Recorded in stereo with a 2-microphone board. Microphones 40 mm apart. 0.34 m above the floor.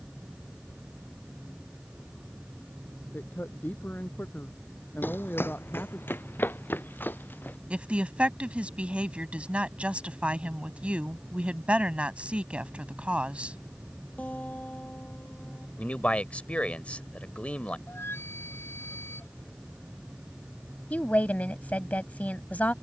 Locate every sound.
3.1 s a man speaking: 60° left (ahead or behind); by 6.0 s 45° left (ahead or behind)
5.0 s running footsteps: 55° left (ahead or behind)
7.7 s a woman speaking: 30° right (ahead or behind)
14.2 s a guitar: 40° left (ahead or behind)
15.8 s a man speaking: 35° left (ahead or behind)
17.9 s a flute: 75° left (ahead or behind)
20.9 s a woman speaking: 40° left (ahead or behind)